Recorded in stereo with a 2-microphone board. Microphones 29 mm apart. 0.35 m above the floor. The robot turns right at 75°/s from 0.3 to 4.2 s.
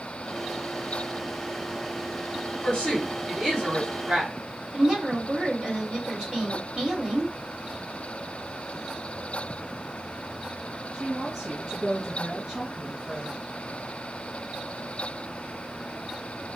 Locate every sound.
2.6 s a woman speaking: 125° left, 2.5 m; by 4.3 s 120° right, 2.5 m
4.7 s a woman speaking: 40° right (ahead or behind), 1.9 m
10.9 s a woman speaking: 20° right (ahead or behind), 1.7 m